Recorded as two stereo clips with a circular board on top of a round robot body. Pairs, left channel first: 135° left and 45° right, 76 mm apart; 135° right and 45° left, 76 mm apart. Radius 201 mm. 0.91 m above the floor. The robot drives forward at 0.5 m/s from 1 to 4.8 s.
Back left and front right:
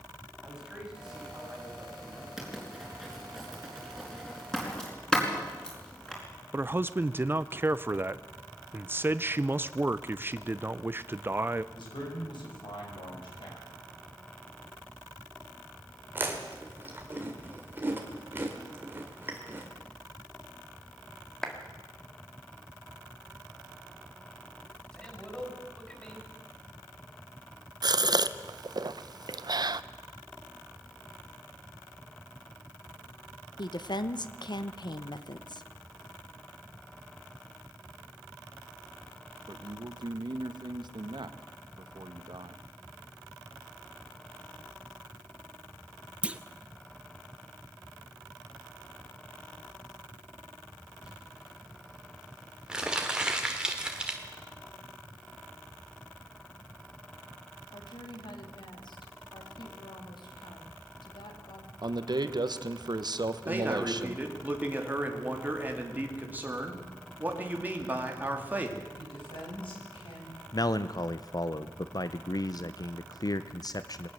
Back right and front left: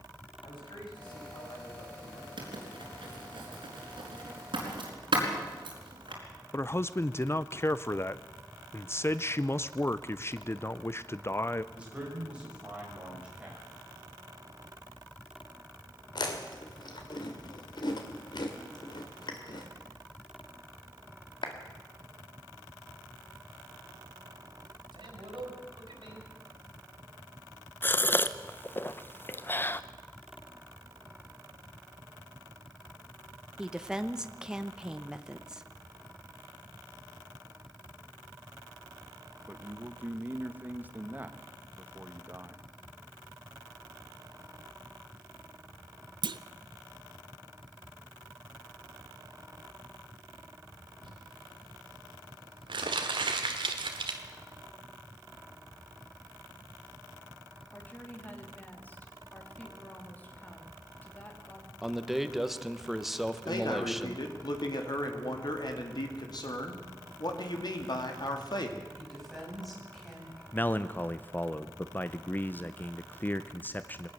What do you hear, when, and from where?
0.4 s a man speaking: 125° right, 7 m; by 2.3 s 130° right, 7.5 m
2.4 s writing: 40° left, 5 m; by 6.1 s 55° left, 4 m
6.5 s a man speaking: 95° right, 0.6 m
11.7 s a man speaking: 120° left, 6 m
16.1 s chewing: 110° right, 1.8 m
21.4 s a clap: 140° right, 1.8 m
24.9 s a man speaking: 55° left, 6.5 m
27.8 s a gasp: 75° right, 0.7 m
33.6 s a woman speaking: 125° left, 1.2 m
39.5 s a man speaking: 25° right, 1.4 m
46.2 s a clunk: 30° left, 0.7 m
51.0 s crumpling: 35° left, 1.3 m
57.7 s a woman speaking: 155° left, 3 m
61.8 s a man speaking: 45° right, 1.4 m
63.5 s a man speaking: 115° right, 2.5 m
68.9 s a woman speaking: 135° left, 8.5 m
70.5 s a man speaking: 160° left, 0.8 m